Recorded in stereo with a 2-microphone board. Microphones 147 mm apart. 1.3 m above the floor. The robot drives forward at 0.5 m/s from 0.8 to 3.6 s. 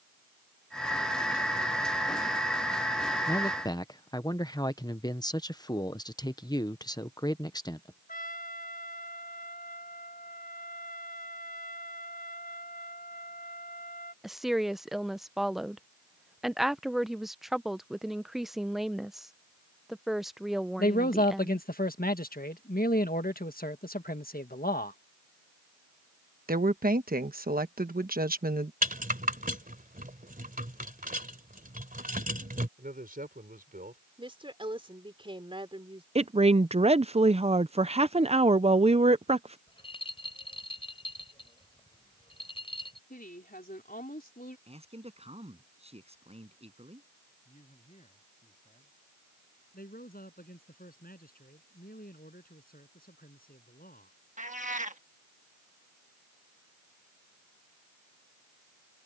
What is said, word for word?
When I look back, I wonder how I can have been such a fool as to take you to so great an extent. A serious illness followed, and afterward he was troubled with an increasing lameness. The first real warning. They rose the up end. against the first magistrate merely in order to assert the supremacy of the law. There were paintings selected with judgment. And another Zeppelin was built. Mister Ellison became neither music. It rained dreadfully hard for half an hour while we were at breakfast. Kitty has an almost loose. Ask him to come, she exclaimed eagerly. He isn't here, he said. They rose up against the first magistrate merely in order to assert the supremacy of the law.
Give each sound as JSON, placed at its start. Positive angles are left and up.
{"t": 3.3, "sound": "a man speaking", "side_deg": 25}
{"t": 8.1, "sound": "a trumpet", "side_deg": 70}
{"t": 14.2, "sound": "a woman speaking", "side_deg": 0}
{"t": 20.8, "sound": "a man speaking", "side_deg": 85}
{"t": 26.5, "sound": "a woman speaking", "side_deg": -80}
{"t": 28.8, "sound": "a rattle", "side_deg": -70}
{"t": 32.8, "sound": "a man speaking", "side_deg": -75}
{"t": 34.2, "sound": "a woman speaking", "side_deg": -35}
{"t": 36.1, "sound": "a woman speaking", "side_deg": -45}
{"t": 39.7, "sound": "a rattle", "side_deg": 40}
{"t": 43.1, "sound": "a woman speaking", "side_deg": 85}
{"t": 44.7, "sound": "a man speaking", "side_deg": -45}
{"t": 47.5, "sound": "a man speaking", "side_deg": 55}
{"t": 49.7, "sound": "a man speaking", "side_deg": 80}
{"t": 54.4, "sound": "a cat meowing", "side_deg": -60}